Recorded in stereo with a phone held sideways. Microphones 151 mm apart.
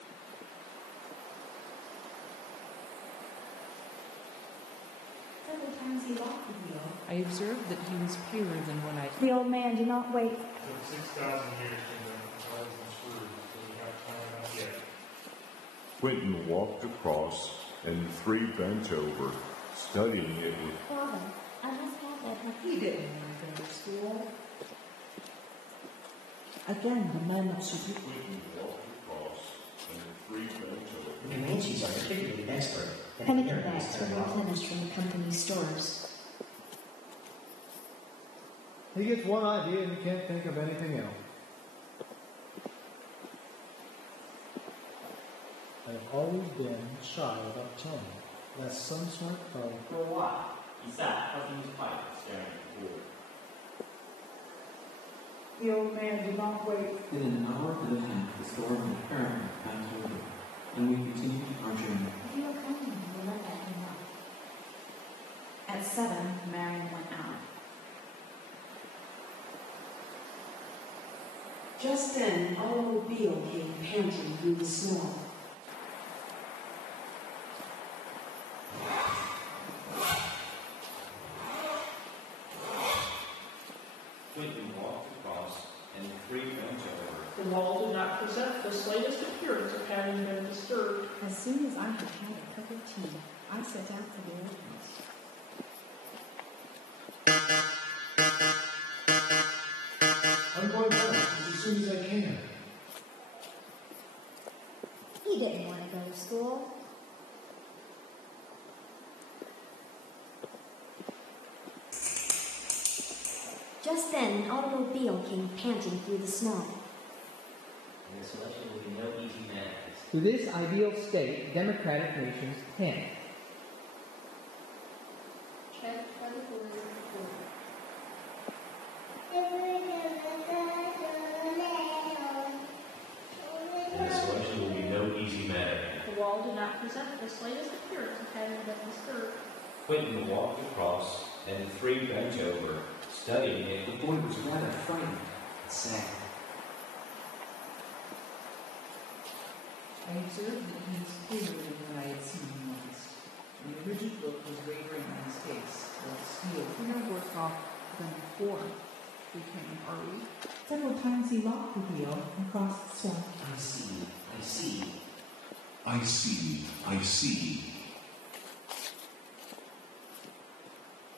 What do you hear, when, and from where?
5.4 s a woman speaking: 50° right (ahead or behind), 3 m
7.1 s a woman speaking: 5° left (ahead or behind), 0.5 m
9.2 s a woman speaking: 15° right (ahead or behind), 0.7 m
10.6 s a man speaking: 60° left (ahead or behind), 3 m
16.0 s a man speaking: 25° left (ahead or behind), 0.6 m
20.9 s a woman speaking: 45° left (ahead or behind), 0.7 m
22.6 s a woman speaking: 65° right (ahead or behind), 1.0 m
26.7 s a woman speaking: 40° right (ahead or behind), 0.7 m
28.0 s a man speaking: 45° left (ahead or behind), 2.0 m
31.2 s a man speaking: 35° right (ahead or behind), 2.5 m
33.3 s a woman speaking: 45° left (ahead or behind), 1.0 m
39.0 s a man speaking: 20° left (ahead or behind), 0.6 m
45.9 s a man speaking: 35° left (ahead or behind), 0.6 m
49.9 s a man speaking: 50° right (ahead or behind), 4 m
55.6 s a woman speaking: 20° left (ahead or behind), 1.8 m
57.1 s a man speaking: 30° left (ahead or behind), 1.7 m
62.2 s a woman speaking: centre (ahead or behind), 1.7 m
65.7 s a woman speaking: 10° left (ahead or behind), 1.4 m
71.8 s a woman speaking: 75° right (ahead or behind), 3.5 m
78.7 s a zipper: 60° right (ahead or behind), 4 m
84.3 s a man speaking: 75° right (ahead or behind), 2 m
87.4 s a woman speaking: 50° left (ahead or behind), 2 m
91.2 s a woman speaking: 40° right (ahead or behind), 0.8 m
97.3 s an alarm: 65° right (ahead or behind), 0.6 m
100.5 s a man speaking: 50° right (ahead or behind), 2.5 m
105.2 s a woman speaking: 30° right (ahead or behind), 0.8 m
111.9 s a crack: 25° right (ahead or behind), 1.5 m
113.8 s a woman speaking: centre (ahead or behind), 1.0 m
118.1 s a man speaking: 50° right (ahead or behind), 4 m
120.1 s a man speaking: 30° right (ahead or behind), 0.6 m
125.7 s a woman speaking: 65° left (ahead or behind), 2 m
129.3 s singing: 85° left, 3 m
133.9 s a man speaking: 65° right (ahead or behind), 3.5 m
136.1 s a woman speaking: 5° left (ahead or behind), 1.1 m
139.9 s a man speaking: 65° left (ahead or behind), 2.5 m
143.9 s a man speaking: 45° left (ahead or behind), 1.7 m
150.1 s a woman speaking: 10° left (ahead or behind), 1.4 m
156.8 s a woman speaking: 20° right (ahead or behind), 0.6 m
160.7 s a woman speaking: 35° right (ahead or behind), 0.8 m
163.4 s a man speaking: 70° right (ahead or behind), 3 m
165.9 s a man speaking: 70° right (ahead or behind), 1.4 m